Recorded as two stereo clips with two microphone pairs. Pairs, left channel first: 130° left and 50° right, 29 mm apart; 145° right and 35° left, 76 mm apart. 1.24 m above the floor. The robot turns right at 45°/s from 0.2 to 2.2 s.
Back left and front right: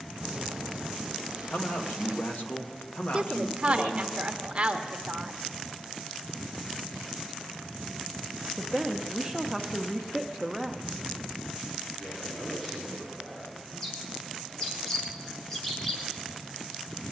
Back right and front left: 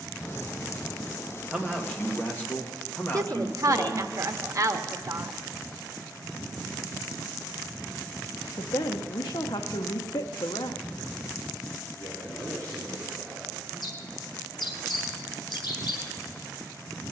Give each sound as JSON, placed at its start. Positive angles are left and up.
{"t": 1.5, "sound": "a man speaking", "azimuth_deg": 115, "distance_m": 1.4}
{"t": 3.1, "sound": "a woman speaking", "azimuth_deg": -10, "distance_m": 0.8}
{"t": 8.6, "sound": "a woman speaking", "azimuth_deg": -145, "distance_m": 0.6}
{"t": 12.0, "sound": "a man speaking", "azimuth_deg": 90, "distance_m": 4.0}
{"t": 13.7, "sound": "a bird", "azimuth_deg": -170, "distance_m": 5.0}